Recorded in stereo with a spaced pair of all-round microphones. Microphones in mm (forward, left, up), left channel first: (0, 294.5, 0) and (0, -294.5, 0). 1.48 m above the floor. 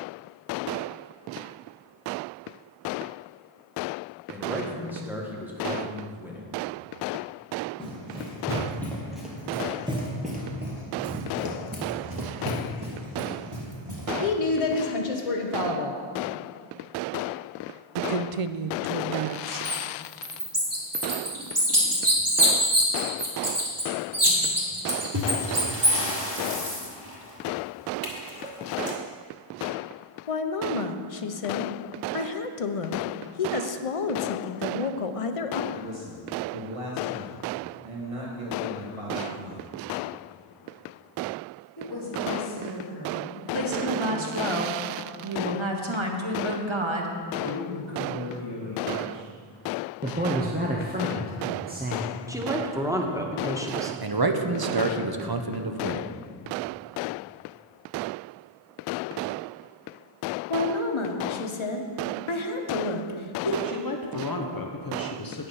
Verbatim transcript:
And right from the start, he was confident of winning. He knew that his hunches were infallible. He continued to advance. Why, Mama, she said, I had to look. He has swallowed something that won't go either up. Listen, the last time, I am not going to let my father come. It was nice of her. Place in the last row. You will have time to invoke God. The boy was rather frightened and sad. She liked Veronica because she was... And right from the start, he was confident of winning.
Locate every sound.
4.3 s a man speaking: 5° right (ahead or behind), 1.4 m
7.8 s running footsteps: 10° left (ahead or behind), 3 m; by 14.1 s 45° right (ahead or behind), 2.5 m
14.2 s a woman speaking: 70° left (ahead or behind), 0.8 m
17.9 s a woman speaking: 65° right (ahead or behind), 0.5 m
19.6 s a bird: 40° right (ahead or behind), 1.9 m
24.9 s a splash: 35° right (ahead or behind), 1.5 m
30.3 s a woman speaking: 65° left (ahead or behind), 0.7 m
35.7 s a man speaking: 65° right (ahead or behind), 1.2 m
41.8 s a woman speaking: 40° left (ahead or behind), 2.5 m
43.5 s a woman speaking: 50° right (ahead or behind), 1.1 m
47.3 s a man speaking: 45° left (ahead or behind), 3.5 m
50.0 s a man speaking: 15° right (ahead or behind), 0.7 m
52.3 s a woman speaking: 5° right (ahead or behind), 0.9 m
54.0 s a man speaking: 40° right (ahead or behind), 0.6 m
60.5 s a woman speaking: 55° left (ahead or behind), 1.0 m
63.6 s a woman speaking: 35° left (ahead or behind), 0.7 m